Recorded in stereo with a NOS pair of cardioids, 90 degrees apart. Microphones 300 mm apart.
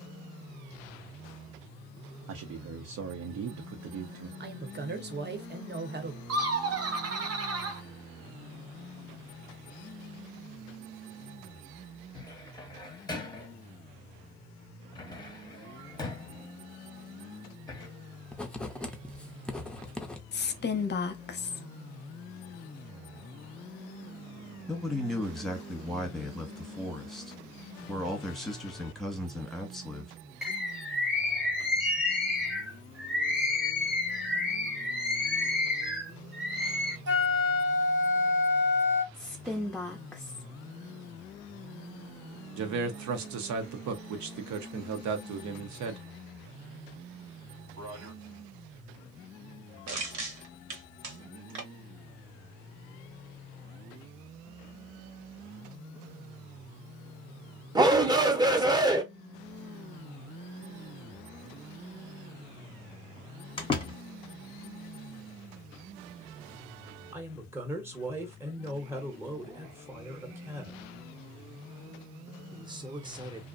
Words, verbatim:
I should be very sorry indeed to put the Duke to. I am a gunner's wife and know how to... Spin box. Nobody knew exactly why they had left the forest, where all their sisters and cousins and aunts lived. Spin box. Javert thrust aside the book which the coachman held out to him and said, Roger. I am a gunner's wife and know how to load and fire a cannon. He was so excited.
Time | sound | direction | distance
2.3 | a man speaking | 60° right | 0.6 m
4.4 | a woman speaking | 35° right | 0.9 m
6.3 | laughter | 55° right | 1.0 m
12.2 | a cupboard door | 15° left | 0.8 m
18.3 | writing | 5° left | 0.5 m
20.3 | a woman speaking | 35° left | 0.7 m
24.7 | a man speaking | straight ahead | 1.2 m
30.4 | a bird | straight ahead | 1.0 m
37.1 | a flute | 40° right | 0.8 m
39.1 | a woman speaking | 5° left | 0.5 m
42.6 | a man speaking | 70° right | 0.7 m
47.8 | a man speaking | 60° right | 1.1 m
49.9 | crushing | 65° right | 1.1 m
57.8 | a shout | 15° right | 0.8 m
63.6 | a door slam | 15° left | 0.9 m
67.1 | a woman speaking | 10° right | 0.9 m
72.5 | a man speaking | 15° right | 0.8 m